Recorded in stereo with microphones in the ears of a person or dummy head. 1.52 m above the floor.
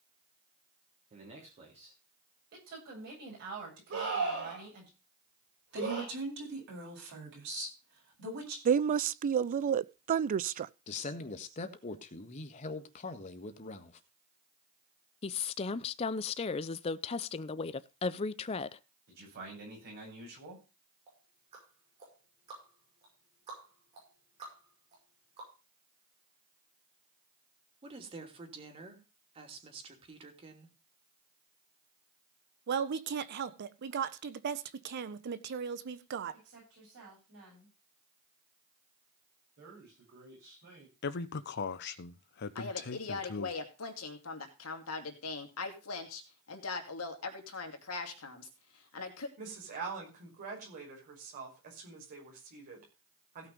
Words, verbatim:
In the next place, it took him maybe an hour to collect the money and... Then he returned to the Earl Fergus, the witch... They must be a little thunderstruck. Descending a step or two, he held parley with Ralph. He stamped down the stairs as though testing the weight of every tread. Did you find anything unusual? What is there for dinner? Asked Mister Peterkin. Well, we can't help it. We got to do the best we can with the materials we've got. Except yourself, none. There is the great snake. Every precaution had been taken. I have an idiotic to... way of flinching from the confounded thing. I flinch and duck a little every time the crash comes. And I could... Missus Allen congratulated herself as soon as they were seated on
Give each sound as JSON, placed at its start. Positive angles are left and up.
{"t": 1.1, "sound": "a man speaking", "side_deg": -35, "distance_m": 3.5}
{"t": 2.5, "sound": "a woman speaking", "side_deg": -55, "distance_m": 8.5}
{"t": 3.9, "sound": "a scream", "side_deg": -65, "distance_m": 6.0}
{"t": 5.7, "sound": "a woman speaking", "side_deg": -60, "distance_m": 8.0}
{"t": 8.7, "sound": "a woman speaking", "side_deg": -45, "distance_m": 0.5}
{"t": 10.9, "sound": "a man speaking", "side_deg": 40, "distance_m": 1.5}
{"t": 15.2, "sound": "a woman speaking", "side_deg": 30, "distance_m": 0.6}
{"t": 19.1, "sound": "a man speaking", "side_deg": -55, "distance_m": 7.5}
{"t": 21.1, "sound": "ticking", "side_deg": -35, "distance_m": 7.0}
{"t": 27.8, "sound": "a woman speaking", "side_deg": -30, "distance_m": 3.0}
{"t": 32.7, "sound": "a woman speaking", "side_deg": -60, "distance_m": 1.2}
{"t": 36.3, "sound": "a woman speaking", "side_deg": -65, "distance_m": 8.0}
{"t": 39.6, "sound": "a man speaking", "side_deg": -60, "distance_m": 9.0}
{"t": 41.0, "sound": "a man speaking", "side_deg": 60, "distance_m": 1.0}
{"t": 42.5, "sound": "a woman speaking", "side_deg": 80, "distance_m": 2.5}
{"t": 49.4, "sound": "a woman speaking", "side_deg": -50, "distance_m": 5.5}